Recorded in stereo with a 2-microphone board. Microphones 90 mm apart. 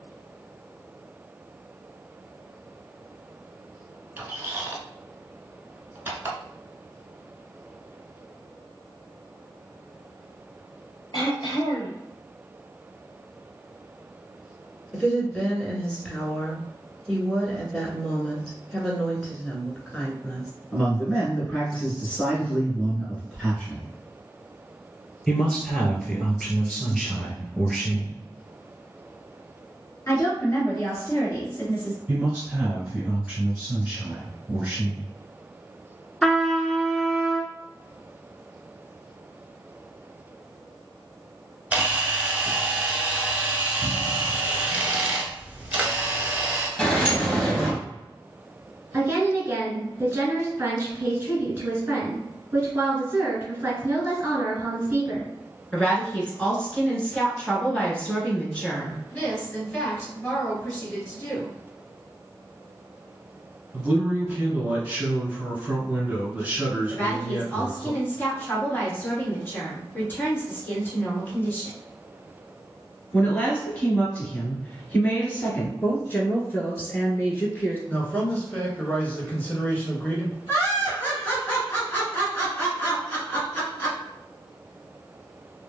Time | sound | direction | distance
4.2 | a squeak | 25° right (ahead or behind) | 0.7 m
11.1 | throat clearing | 55° left (ahead or behind) | 1.3 m
14.9 | a woman speaking | 10° left (ahead or behind) | 1.3 m
20.7 | a man speaking | 15° left (ahead or behind) | 1.8 m
25.3 | a man speaking | 5° left (ahead or behind) | 1.8 m
30.1 | a woman speaking | 35° left (ahead or behind) | 1.9 m
32.1 | a man speaking | 10° right (ahead or behind) | 1.5 m
36.2 | a trumpet | 5° left (ahead or behind) | 0.7 m
41.7 | a camera shutter | 15° right (ahead or behind) | 1.1 m
46.8 | a sliding door | 10° left (ahead or behind) | 1.6 m
48.9 | a woman speaking | 20° right (ahead or behind) | 1.7 m
55.7 | a woman speaking | 15° left (ahead or behind) | 1.3 m
59.1 | a woman speaking | 20° left (ahead or behind) | 2.0 m
63.7 | a man speaking | 20° right (ahead or behind) | 1.2 m
66.9 | a woman speaking | 25° left (ahead or behind) | 1.5 m
73.1 | a woman speaking | 20° left (ahead or behind) | 1.5 m
75.8 | a woman speaking | 25° left (ahead or behind) | 1.4 m
77.9 | a man speaking | 20° left (ahead or behind) | 1.4 m
80.5 | laughter | 25° left (ahead or behind) | 1.3 m